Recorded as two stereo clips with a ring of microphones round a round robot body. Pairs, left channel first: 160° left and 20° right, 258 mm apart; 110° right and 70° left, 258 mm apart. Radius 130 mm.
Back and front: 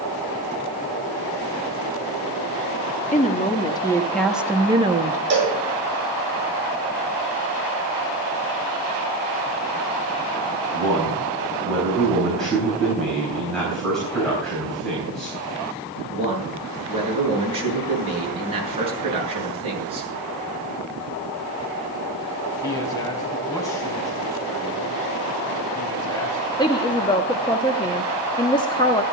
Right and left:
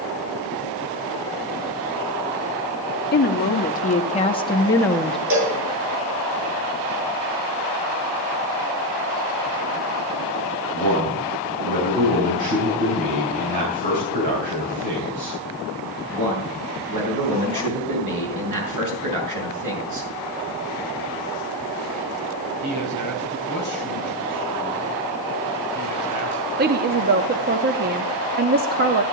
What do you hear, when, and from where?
3.1 s a woman speaking: 150° right, 1.3 m; by 5.2 s 25° right, 1.0 m
5.3 s a cowbell: 25° left, 6.5 m
10.7 s a man speaking: 70° left, 5 m
16.1 s a man speaking: 50° left, 7 m
22.6 s a man speaking: 80° left, 3.5 m
26.6 s a woman speaking: 95° left, 0.8 m